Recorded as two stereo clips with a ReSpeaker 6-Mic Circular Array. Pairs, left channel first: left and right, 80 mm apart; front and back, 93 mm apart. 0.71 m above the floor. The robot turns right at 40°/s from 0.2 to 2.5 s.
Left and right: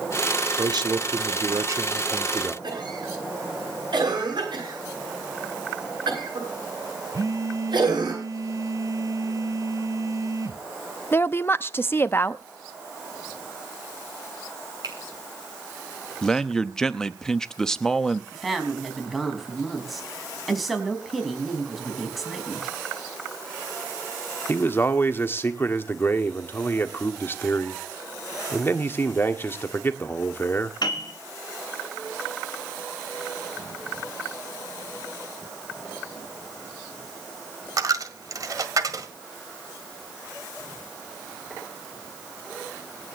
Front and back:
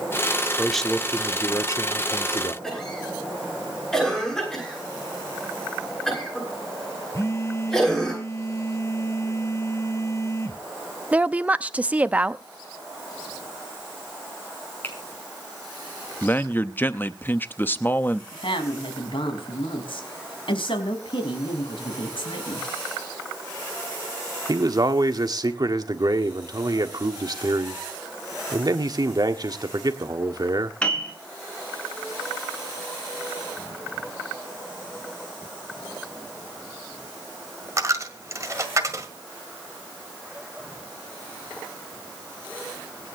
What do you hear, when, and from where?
0.6 s a man speaking: 95° right, 1.3 m; by 2.5 s 15° right, 1.3 m
2.6 s a cough: 90° right, 10 m
7.1 s a phone buzzing: 55° right, 1.2 m
11.1 s a woman speaking: 120° left, 0.7 m
14.8 s a finger snap: 70° right, 6 m
16.2 s a man speaking: 15° left, 0.9 m
18.3 s a woman speaking: straight ahead, 4.5 m
24.5 s a man speaking: 145° left, 1.5 m
30.8 s a piano: 75° left, 4 m
37.8 s a dropped coin: 125° right, 1.8 m